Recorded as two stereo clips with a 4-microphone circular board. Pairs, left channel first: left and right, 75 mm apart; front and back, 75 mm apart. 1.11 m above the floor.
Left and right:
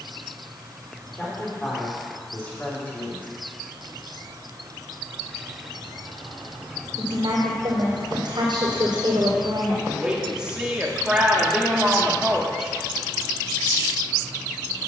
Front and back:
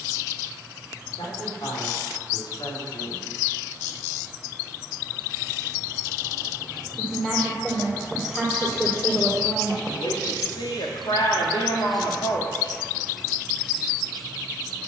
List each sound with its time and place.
1.1 s a woman speaking: 15° left, 4 m; by 3.3 s 25° left, 2.5 m
7.0 s a woman speaking: 80° right, 3.5 m
9.9 s a woman speaking: 10° right, 2.5 m